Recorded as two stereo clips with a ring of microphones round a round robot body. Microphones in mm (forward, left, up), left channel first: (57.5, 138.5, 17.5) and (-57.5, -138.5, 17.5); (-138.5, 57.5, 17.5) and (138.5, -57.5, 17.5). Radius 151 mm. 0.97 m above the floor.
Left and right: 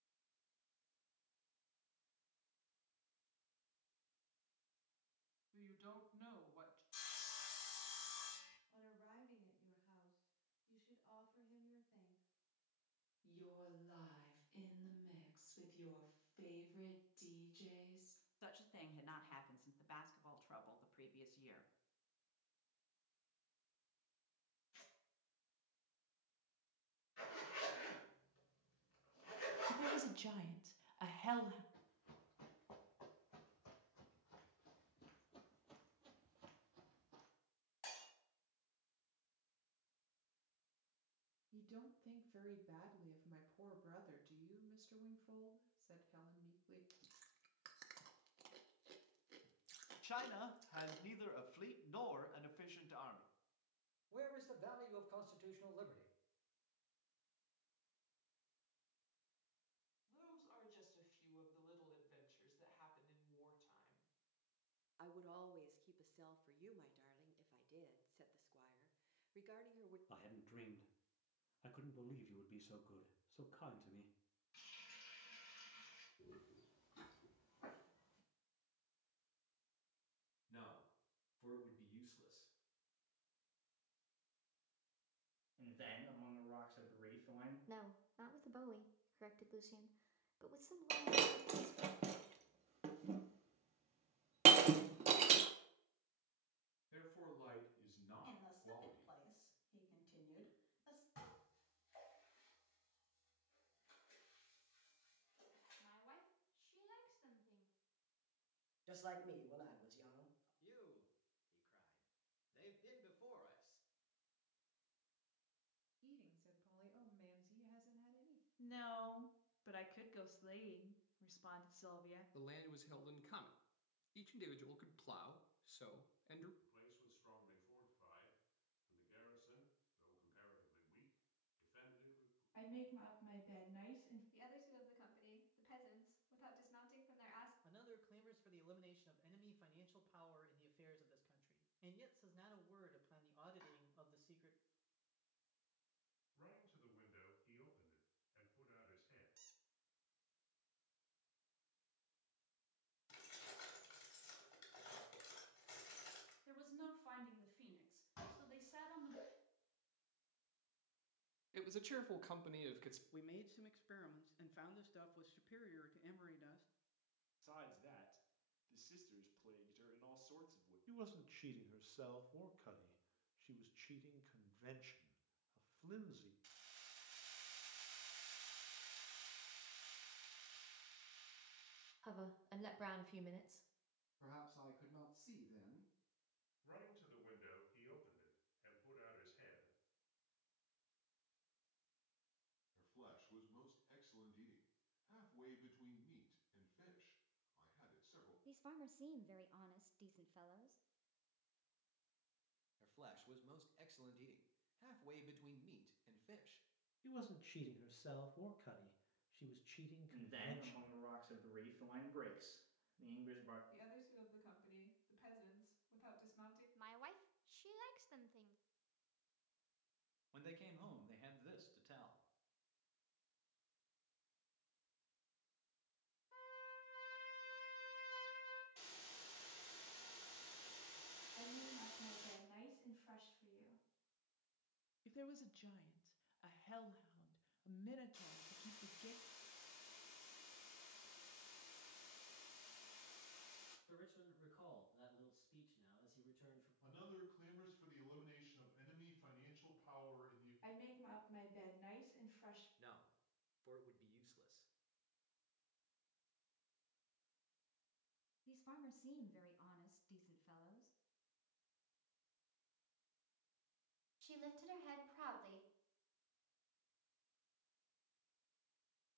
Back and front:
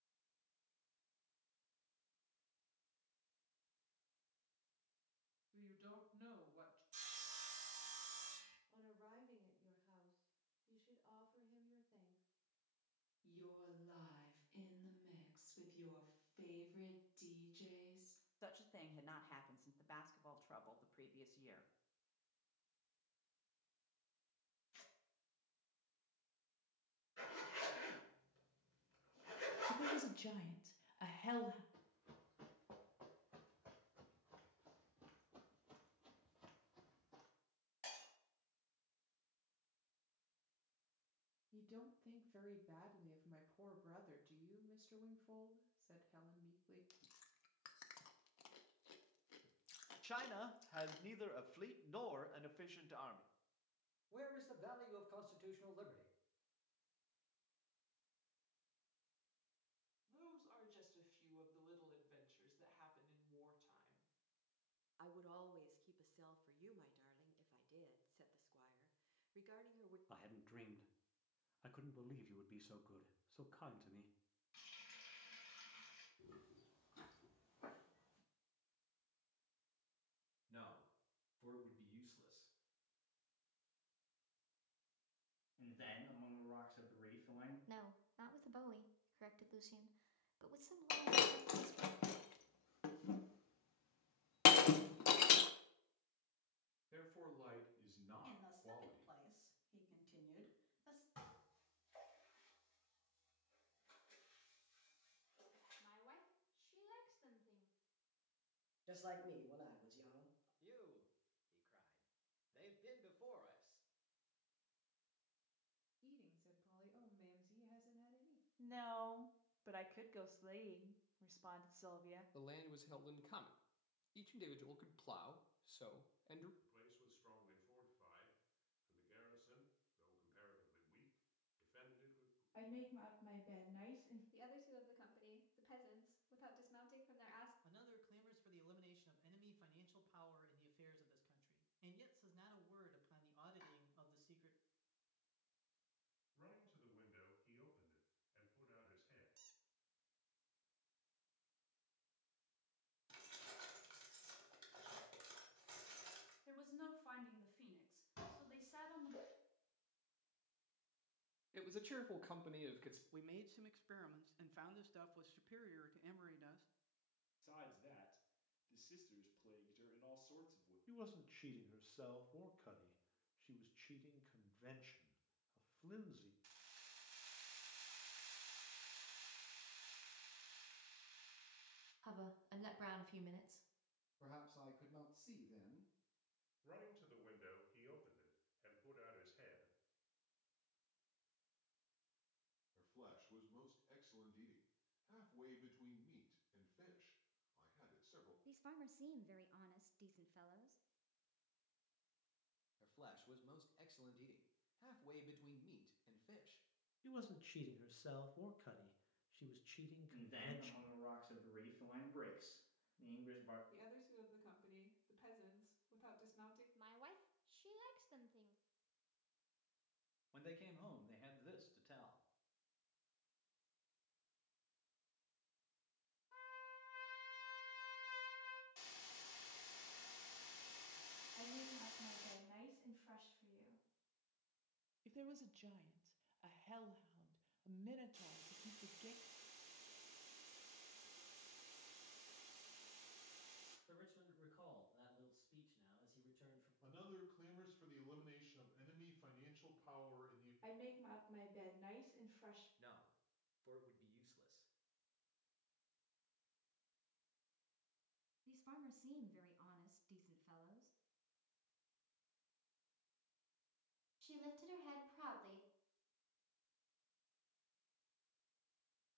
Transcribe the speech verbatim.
So you don't know what... On arriving at your house, you should offer him your thanks. You're live in the mix with your favorite D Js. Such a thing had not happened since the basketball trouble the previous year. Suppose a giant, a hellhound... You don't think very badly of my poor brother, do you, Mister Wingfold? Said Helen meekly. China has neither a fleet nor an efficient army. Where is the value of constitutional liberty? Those are just a few of the little adventures that happen in wartime. I would always keep a cell for you, my darling, if I did, said the squire, regarding her with... I hadn't dreamed. I couldn't believe you would be so good, so kind to me. No, for it would be useless. And then, among the rocks of the Wraithorn... No, not with the Bowie, corrected Lucian, but with some long history. Therefore, light is not quality. In the second place, he continued, a... My wife, she likes them things. Just like me when I was young. You, he cried. They've been before us. Eating, said Polly. Oh, Mamsie hasn't had any. No, but I could go sleighing, responded Sylvia. The land was held in common. Each individual could plow, sow, and... The place was strongly fortified, and the garrison, though comparatively weak, defended it with... I make up my bed nice and... The other two of the company, the peasants, without dismounting from their ass... Another clamors for the elimination of enemy financial power in the affairs of this country, and yet says not a word upon the auditing of the secret... Running to the window, he opened it and put out his head. There was no finding the phoenix, so they sat on the... It was a cheerful company of... We made some experiments and found the stuff was superior to emery dust. Besides that, the sisters plagued her in all sorts of ways. She wasn't cheating herself or Cuddy. She was cheating convention. A flimsy... Hover, and let Brown a few minutes. Perhaps I could not see them. Running to the window, he opened it and put out his head. Her flesh was most excellent eating, halfway between meat and fish. I had it several... These farmers seem very honest, decent fellows. Her flesh was most excellent eating, halfway between meat and fish. She wasn't cheating herself or Cuddy. She was cheating convention. And then, among the rocks of the Wraithorn breaks, the English bar... The other two of the company, the peasants, without dismounting... My wife, she likes them things. When they came home, they had this to tell. I make up my bed nice and fresh for you. If there was a giant, a hellhound, a minotaur to keep the gift... Sir Richmond recalled that little speech now as he returned from... Another clamors for the elimination of enemy financial power in the... I make up my bed nice and fresh... No, for it would be useless. These farmers seem very honest, decent fellows. She lifted her head proudly.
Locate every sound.
5.5 s a woman speaking: 85° right, 1.8 m
6.9 s sawing: 45° left, 0.6 m
8.7 s a woman speaking: 60° left, 3 m
13.2 s a woman speaking: 105° left, 2 m
18.4 s a woman speaking: 80° left, 0.9 m
24.7 s tearing paper: 115° left, 0.8 m
27.2 s a zipper: 80° left, 4 m
29.7 s a woman speaking: 140° right, 1.0 m
31.7 s running footsteps: 65° left, 3.5 m; by 37.3 s 115° right, 1.6 m
37.8 s breaking glass: 90° left, 4 m
41.5 s a woman speaking: 105° right, 1.0 m
46.9 s chewing: 170° right, 0.7 m
50.0 s a man speaking: 70° left, 0.7 m
54.1 s a man speaking: 115° right, 2.0 m
60.1 s a woman speaking: 65° left, 3 m
65.0 s a woman speaking: 60° right, 0.8 m
70.1 s a man speaking: 75° left, 0.7 m
74.5 s a running tap: 110° left, 2 m
76.2 s footsteps: 125° left, 1.8 m; by 78.2 s 75° left, 3 m
80.5 s a man speaking: 70° left, 3.5 m
85.6 s a man speaking: 160° right, 1.7 m
87.7 s a woman speaking: 30° right, 0.6 m
90.9 s breaking glass: straight behind, 0.5 m
96.9 s a man speaking: 65° left, 3.5 m
98.2 s a woman speaking: 70° left, 3 m
101.2 s dishes clattering: 70° left, 3.5 m
105.8 s a woman speaking: 80° left, 4 m
108.9 s a man speaking: 95° right, 1.8 m
110.6 s a man speaking: 60° left, 1.2 m
116.0 s a woman speaking: 95° right, 1.0 m
118.6 s a woman speaking: 55° left, 0.7 m
122.3 s a man speaking: 90° left, 0.6 m
126.6 s a man speaking: 65° left, 3 m
132.5 s a woman speaking: 80° left, 4 m
134.3 s a woman speaking: 80° left, 1.9 m
137.6 s a man speaking: 30° right, 0.8 m
143.6 s chopping: 95° left, 2 m
146.3 s a man speaking: 95° left, 3 m
149.4 s a squeak: 55° right, 0.6 m
153.1 s keys jangling: 50° left, 1.4 m
156.5 s a woman speaking: 115° right, 2.5 m
158.2 s dishes clattering: 100° left, 3 m
161.5 s a man speaking: 105° right, 0.8 m
163.1 s a man speaking: 15° left, 0.5 m
167.4 s a man speaking: 140° right, 1.3 m
170.9 s a man speaking: 115° right, 0.9 m
176.4 s keys jangling: 60° right, 1.0 m
182.0 s a woman speaking: 25° right, 0.8 m
184.2 s a man speaking: 85° left, 3.5 m
186.6 s a man speaking: 65° left, 4 m
192.8 s a man speaking: 85° left, 3.5 m
198.4 s a woman speaking: 50° right, 0.5 m
202.8 s a man speaking: 150° right, 0.8 m
207.0 s a man speaking: 115° left, 0.8 m
210.1 s a man speaking: 145° right, 1.5 m
213.7 s a woman speaking: 85° left, 2.5 m
216.8 s a woman speaking: 95° right, 0.5 m
220.3 s a man speaking: 115° right, 1.2 m
226.3 s a trumpet: 115° left, 1.5 m
228.8 s a hiss: 135° left, 1.3 m
231.3 s a woman speaking: 70° left, 3.5 m
235.1 s a woman speaking: 35° left, 0.5 m
238.2 s a hiss: 40° left, 0.8 m
243.9 s a man speaking: 75° left, 3 m
246.8 s a man speaking: 65° left, 4 m
250.6 s a woman speaking: 65° left, 3.5 m
252.8 s a man speaking: 70° right, 1.0 m
258.5 s a woman speaking: 30° left, 1.2 m
264.2 s a woman speaking: 90° right, 1.9 m